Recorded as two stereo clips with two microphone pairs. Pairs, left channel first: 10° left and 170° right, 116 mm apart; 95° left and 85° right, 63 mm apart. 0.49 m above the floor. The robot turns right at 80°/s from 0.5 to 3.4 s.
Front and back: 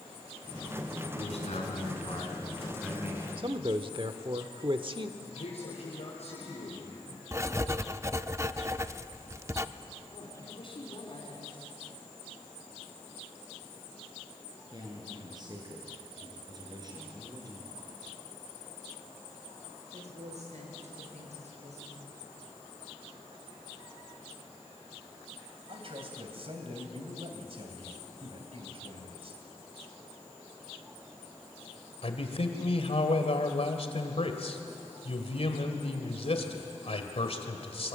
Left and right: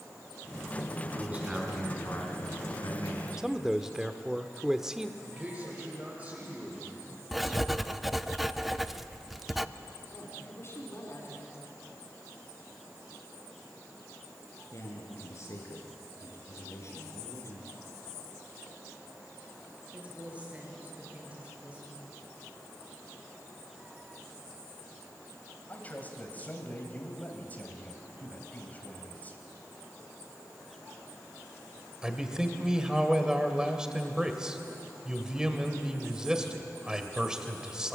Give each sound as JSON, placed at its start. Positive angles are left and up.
{"t": 1.1, "sound": "a man speaking", "azimuth_deg": -35, "distance_m": 5.0}
{"t": 3.4, "sound": "a man speaking", "azimuth_deg": -165, "distance_m": 1.0}
{"t": 5.2, "sound": "a man speaking", "azimuth_deg": -20, "distance_m": 7.5}
{"t": 7.3, "sound": "writing", "azimuth_deg": -175, "distance_m": 0.5}
{"t": 10.1, "sound": "a woman speaking", "azimuth_deg": 50, "distance_m": 5.0}
{"t": 14.7, "sound": "a man speaking", "azimuth_deg": 135, "distance_m": 6.0}
{"t": 19.9, "sound": "a woman speaking", "azimuth_deg": -155, "distance_m": 6.5}
{"t": 25.7, "sound": "a man speaking", "azimuth_deg": 160, "distance_m": 3.0}
{"t": 32.0, "sound": "a man speaking", "azimuth_deg": -5, "distance_m": 2.0}